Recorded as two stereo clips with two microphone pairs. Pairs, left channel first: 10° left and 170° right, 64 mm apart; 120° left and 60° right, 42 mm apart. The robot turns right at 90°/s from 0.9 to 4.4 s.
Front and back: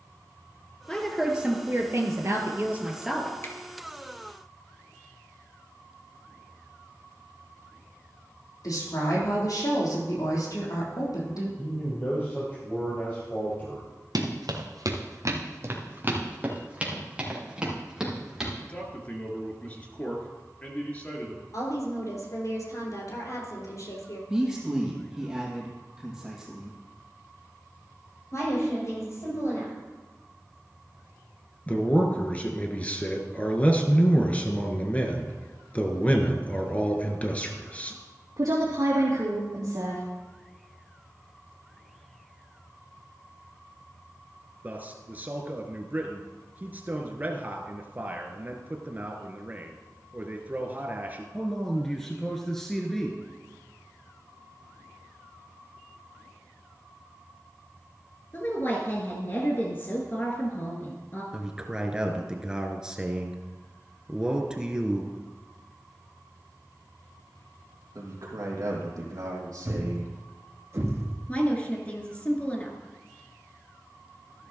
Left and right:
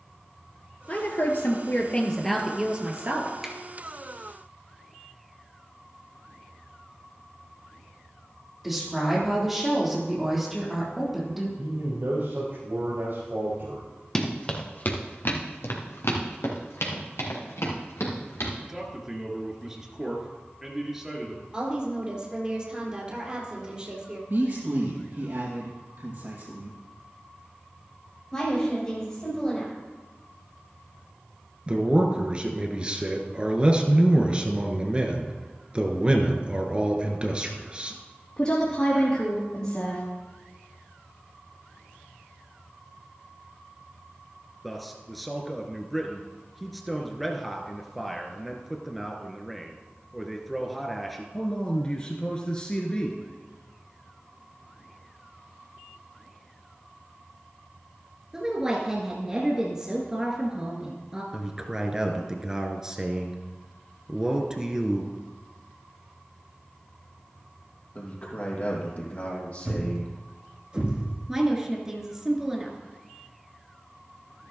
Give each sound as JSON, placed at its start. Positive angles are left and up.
{"t": 0.9, "sound": "a woman speaking", "azimuth_deg": 80, "distance_m": 1.8}
{"t": 3.4, "sound": "a finger snap", "azimuth_deg": 15, "distance_m": 1.8}
{"t": 8.6, "sound": "a woman speaking", "azimuth_deg": 25, "distance_m": 3.5}
{"t": 11.6, "sound": "a man speaking", "azimuth_deg": -45, "distance_m": 4.0}
{"t": 14.2, "sound": "running footsteps", "azimuth_deg": -170, "distance_m": 1.9}
{"t": 18.6, "sound": "a man speaking", "azimuth_deg": 0, "distance_m": 1.8}
{"t": 21.5, "sound": "a woman speaking", "azimuth_deg": 5, "distance_m": 3.0}
{"t": 24.3, "sound": "a man speaking", "azimuth_deg": -90, "distance_m": 2.5}
{"t": 28.3, "sound": "a woman speaking", "azimuth_deg": 45, "distance_m": 5.0}
{"t": 31.7, "sound": "a man speaking", "azimuth_deg": -30, "distance_m": 1.4}
{"t": 38.4, "sound": "a woman speaking", "azimuth_deg": 180, "distance_m": 3.0}
{"t": 44.6, "sound": "a man speaking", "azimuth_deg": -150, "distance_m": 1.3}
{"t": 51.3, "sound": "a man speaking", "azimuth_deg": 85, "distance_m": 1.3}
{"t": 58.3, "sound": "a woman speaking", "azimuth_deg": 0, "distance_m": 1.7}
{"t": 61.3, "sound": "a man speaking", "azimuth_deg": -110, "distance_m": 1.2}
{"t": 68.0, "sound": "a man speaking", "azimuth_deg": 170, "distance_m": 3.0}
{"t": 69.7, "sound": "a thud", "azimuth_deg": -130, "distance_m": 2.0}
{"t": 71.3, "sound": "a woman speaking", "azimuth_deg": 0, "distance_m": 1.7}